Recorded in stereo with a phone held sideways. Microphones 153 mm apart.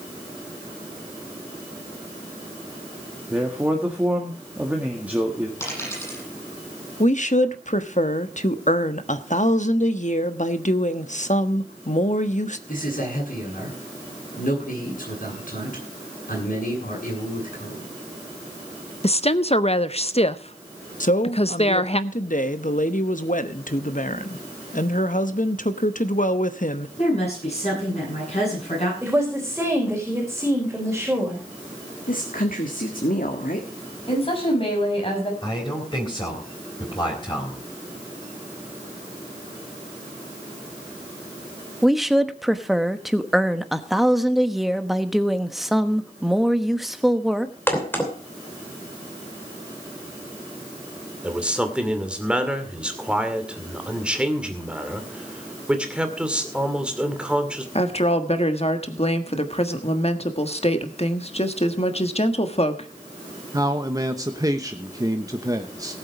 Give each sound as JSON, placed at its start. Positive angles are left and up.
{"t": 3.3, "sound": "a man speaking", "side_deg": -10, "distance_m": 1.8}
{"t": 5.6, "sound": "a dropped coin", "side_deg": 20, "distance_m": 10.0}
{"t": 7.0, "sound": "a woman speaking", "side_deg": 50, "distance_m": 1.0}
{"t": 12.7, "sound": "a man speaking", "side_deg": 60, "distance_m": 9.0}
{"t": 19.0, "sound": "a woman speaking", "side_deg": 40, "distance_m": 0.7}
{"t": 21.0, "sound": "a man speaking", "side_deg": 55, "distance_m": 0.8}
{"t": 27.0, "sound": "a woman speaking", "side_deg": 45, "distance_m": 9.5}
{"t": 29.0, "sound": "a woman speaking", "side_deg": -5, "distance_m": 4.5}
{"t": 32.1, "sound": "a woman speaking", "side_deg": 65, "distance_m": 1.7}
{"t": 34.1, "sound": "a woman speaking", "side_deg": 35, "distance_m": 6.0}
{"t": 35.4, "sound": "a man speaking", "side_deg": 30, "distance_m": 4.0}
{"t": 41.8, "sound": "a woman speaking", "side_deg": 0, "distance_m": 1.0}
{"t": 47.7, "sound": "a crack", "side_deg": 15, "distance_m": 3.0}
{"t": 51.2, "sound": "a man speaking", "side_deg": -5, "distance_m": 2.0}
{"t": 57.8, "sound": "a woman speaking", "side_deg": 40, "distance_m": 1.4}
{"t": 63.5, "sound": "a man speaking", "side_deg": -25, "distance_m": 1.0}